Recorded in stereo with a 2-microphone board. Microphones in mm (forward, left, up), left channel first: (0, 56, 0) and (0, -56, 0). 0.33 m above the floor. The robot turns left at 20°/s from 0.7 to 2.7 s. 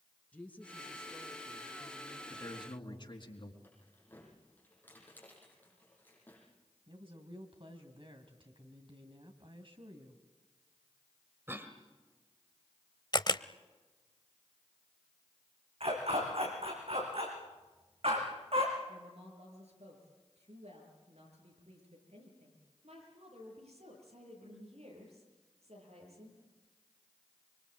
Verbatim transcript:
Jesus is but there is no retracing the way. It was a real pleasure there to take a midday nap, I assure you. Your mom loves us both too well not to be pleased with anything. My father will be so excited when he hears, said Hyacinth.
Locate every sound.
0.3 s a woman speaking: 10° left (ahead or behind), 3.5 m; by 2.2 s 40° left (ahead or behind), 3.5 m
2.3 s a man speaking: 40° left (ahead or behind), 4 m; by 3.5 s 45° left (ahead or behind), 4 m
3.6 s keys jangling: 15° left (ahead or behind), 10 m
6.9 s a woman speaking: 50° right (ahead or behind), 2 m
11.5 s a cough: 20° right (ahead or behind), 1.7 m
13.1 s a camera shutter: 40° left (ahead or behind), 0.7 m
15.8 s a dog barking: 60° right (ahead or behind), 5.5 m
18.9 s a woman speaking: 70° right (ahead or behind), 7 m
22.8 s a woman speaking: 70° right (ahead or behind), 9 m